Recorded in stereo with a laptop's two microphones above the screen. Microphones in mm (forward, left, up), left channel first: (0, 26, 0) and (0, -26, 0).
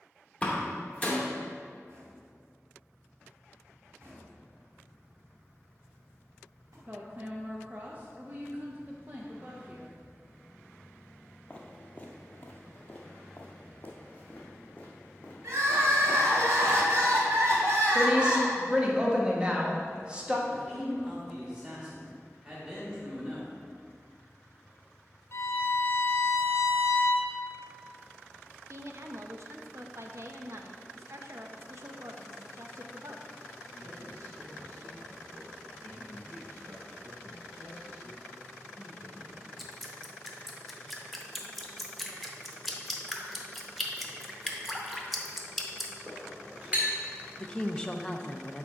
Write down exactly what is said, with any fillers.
Shall I clamber across, or will you come to the plank above here? Bernice, grinning openly now, stopped the aim of the assassin had been true enough. Being an admiral returns both by day and night, the structure of official orders suggested for both. The king shall have them whenever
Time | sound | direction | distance
0.4 | a door slam | 20° left (ahead or behind) | 0.8 m
1.9 | knocking | 55° right (ahead or behind) | 2 m
6.9 | a woman speaking | 35° right (ahead or behind) | 0.5 m
11.5 | footsteps | 25° left (ahead or behind) | 1.0 m
15.4 | crying | 65° right (ahead or behind) | 1.6 m
17.9 | a woman speaking | 20° right (ahead or behind) | 1.5 m
20.5 | a man speaking | 20° right (ahead or behind) | 1.8 m
25.3 | a violin | 55° left (ahead or behind) | 0.6 m
28.7 | a woman speaking | 60° right (ahead or behind) | 0.6 m
33.7 | a man speaking | 70° right (ahead or behind) | 2.5 m
39.6 | dripping | centre (ahead or behind) | 0.6 m
46.1 | a clink | 25° right (ahead or behind) | 1.9 m
47.4 | a woman speaking | 15° left (ahead or behind) | 0.6 m